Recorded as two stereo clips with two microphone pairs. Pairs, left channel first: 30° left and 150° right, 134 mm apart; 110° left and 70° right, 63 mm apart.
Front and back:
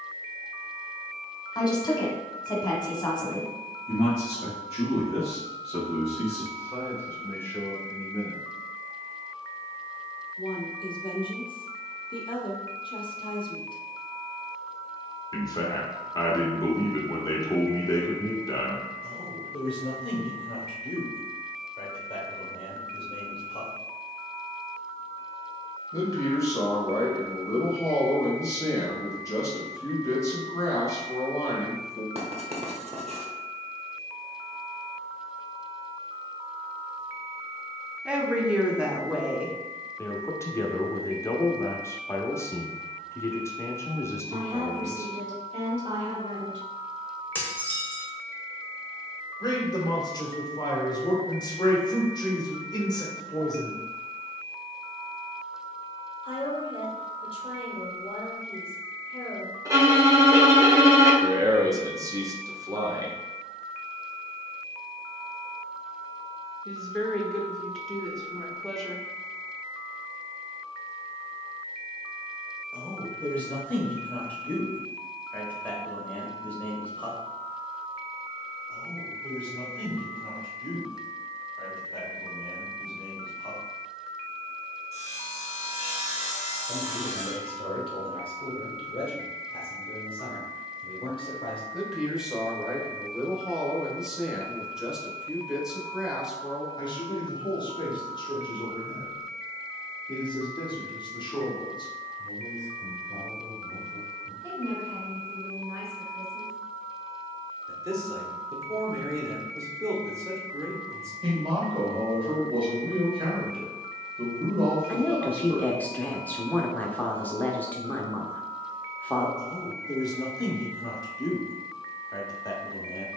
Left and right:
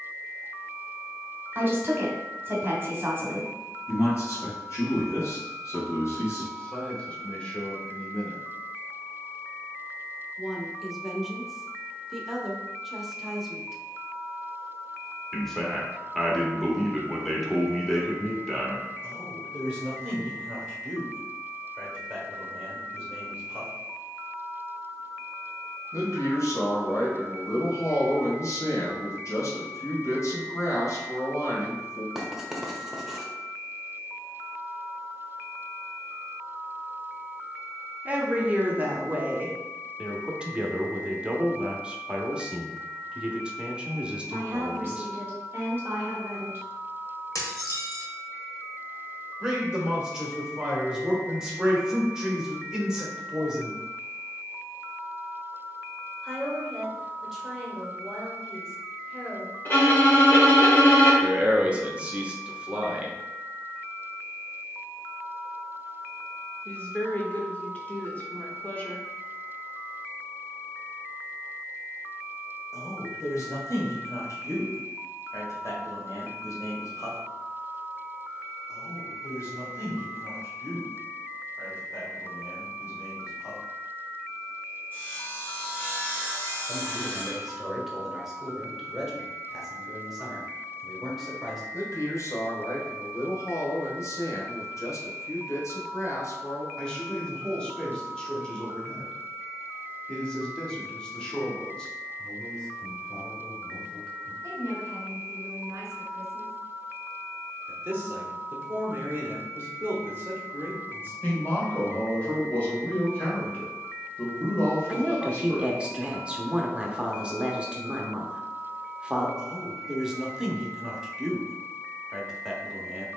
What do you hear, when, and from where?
1.6 s a woman speaking: 20° right, 1.1 m
3.9 s a man speaking: 85° left, 1.8 m
6.5 s a man speaking: 70° left, 1.0 m
10.4 s a woman speaking: 20° left, 0.8 m
15.3 s a man speaking: 30° left, 1.1 m
19.0 s a man speaking: 25° left, 1.4 m
25.9 s a man speaking: 90° left, 1.7 m
32.1 s writing: 150° right, 1.0 m
38.0 s a woman speaking: 75° right, 0.9 m
40.0 s a man speaking: 10° right, 0.8 m
44.3 s a woman speaking: 120° right, 1.4 m
47.4 s dishes clattering: 100° left, 1.2 m
49.4 s a man speaking: 5° left, 1.3 m
56.2 s a woman speaking: 25° left, 1.6 m
59.6 s a violin: 150° left, 1.6 m
61.2 s a man speaking: 115° right, 0.8 m
66.7 s a woman speaking: 105° left, 1.0 m
72.7 s a man speaking: 100° left, 1.7 m
78.7 s a man speaking: 105° left, 2 m
84.9 s sawing: 55° left, 1.3 m
86.7 s a man speaking: 20° left, 1.5 m
91.7 s a man speaking: 120° left, 1.2 m
96.8 s a man speaking: 45° left, 1.3 m
102.2 s a man speaking: 25° left, 2 m
104.4 s a woman speaking: 95° right, 1.7 m
107.7 s a man speaking: 95° right, 1.2 m
111.2 s a man speaking: 165° left, 1.7 m
114.9 s a woman speaking: 25° right, 0.8 m
119.4 s a man speaking: 5° left, 0.8 m